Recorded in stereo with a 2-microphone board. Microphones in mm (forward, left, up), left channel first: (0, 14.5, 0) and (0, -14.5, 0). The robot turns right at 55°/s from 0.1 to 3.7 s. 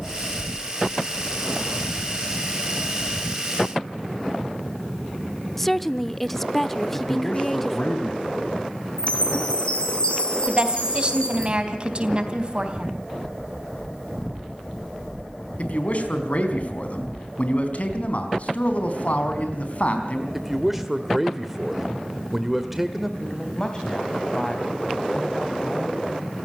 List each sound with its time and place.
5.6 s a woman speaking: 10° left (ahead or behind), 0.8 m
6.9 s a man speaking: 45° left (ahead or behind), 3 m
9.0 s a chime: 40° left (ahead or behind), 5 m
10.5 s a woman speaking: 35° right (ahead or behind), 3 m
15.6 s a man speaking: 55° left (ahead or behind), 4 m
20.3 s a man speaking: 10° right (ahead or behind), 1.6 m
23.2 s a man speaking: 30° left (ahead or behind), 2.5 m